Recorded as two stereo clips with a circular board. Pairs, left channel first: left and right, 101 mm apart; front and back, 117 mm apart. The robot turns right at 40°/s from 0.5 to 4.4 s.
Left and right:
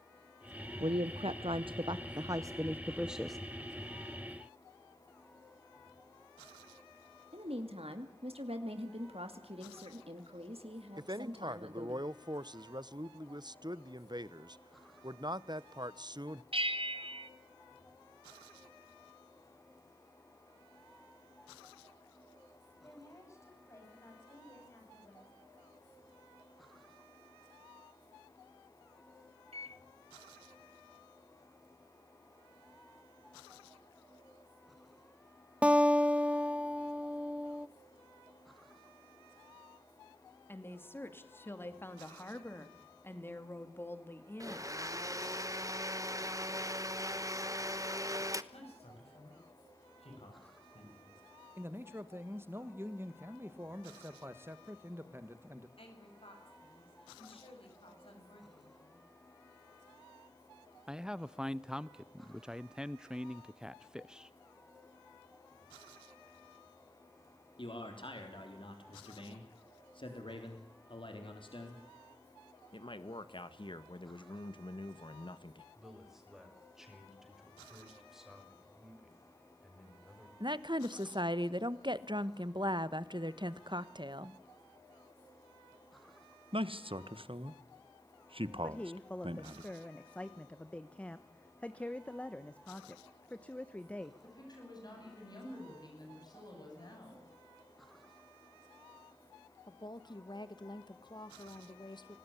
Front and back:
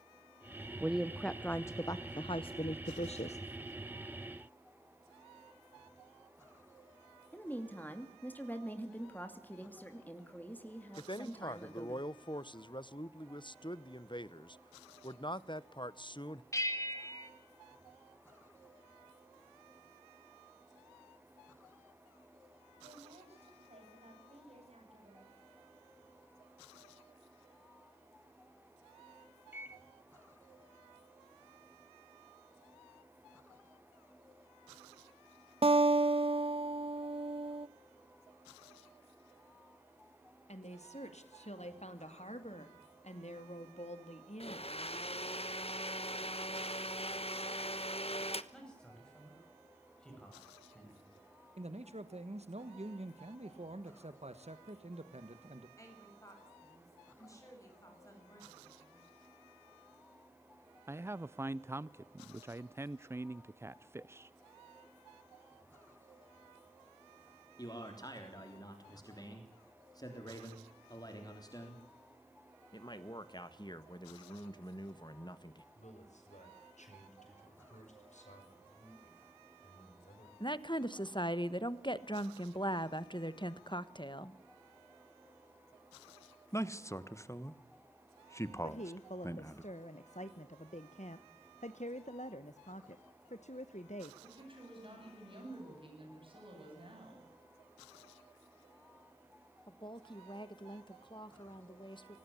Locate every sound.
0.8 s a woman speaking: 100° right, 0.8 m; by 3.5 s 5° left, 0.8 m
7.3 s a woman speaking: 75° right, 2.5 m
11.0 s a man speaking: 45° right, 0.8 m
16.5 s a bell: 65° right, 1.8 m
22.8 s a woman speaking: 150° left, 9.5 m
29.5 s a microwave: 110° right, 1.2 m
35.6 s a guitar: 165° right, 0.7 m
40.5 s a woman speaking: 20° left, 2.5 m
44.4 s a blender: 35° right, 1.1 m
48.5 s a man speaking: 85° left, 6.5 m
51.6 s a man speaking: 155° right, 1.4 m
55.8 s a woman speaking: 65° left, 7 m
60.9 s a man speaking: 160° right, 0.5 m
67.6 s a man speaking: 55° left, 3.5 m
72.7 s a man speaking: 50° left, 1.3 m
75.8 s a man speaking: 5° right, 6 m
80.4 s a woman speaking: 50° right, 1.2 m
86.5 s a man speaking: 65° right, 1.3 m
88.6 s a woman speaking: 10° left, 0.9 m
94.2 s a woman speaking: 135° left, 9.5 m
99.7 s a woman speaking: 45° left, 1.7 m